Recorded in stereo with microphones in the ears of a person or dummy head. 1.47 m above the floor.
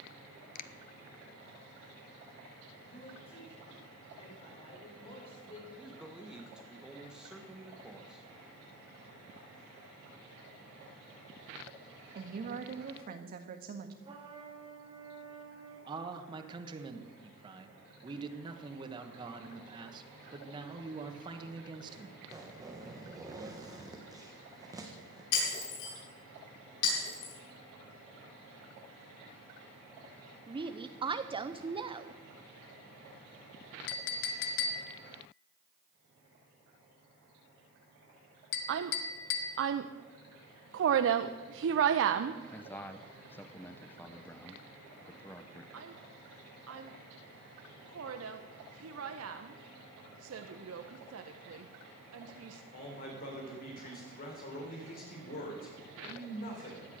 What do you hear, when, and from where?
0.6 s a finger snap: 40° left (ahead or behind), 1.0 m
2.9 s a woman speaking: 40° left (ahead or behind), 6 m
5.7 s a man speaking: 5° left (ahead or behind), 1.6 m
12.2 s a woman speaking: 35° right (ahead or behind), 1.6 m
14.0 s a trumpet: 20° right (ahead or behind), 4 m
15.9 s a man speaking: 35° right (ahead or behind), 1.5 m
22.3 s a zipper: 5° right (ahead or behind), 1.8 m
25.3 s breaking glass: 65° left (ahead or behind), 5.5 m
30.5 s a woman speaking: 20° right (ahead or behind), 0.8 m
33.9 s a clink: 65° left (ahead or behind), 1.3 m
38.7 s a woman speaking: 60° right (ahead or behind), 0.7 m
42.5 s a man speaking: centre (ahead or behind), 0.8 m
45.7 s a woman speaking: 85° right, 1.1 m
52.7 s a man speaking: 55° left (ahead or behind), 4.5 m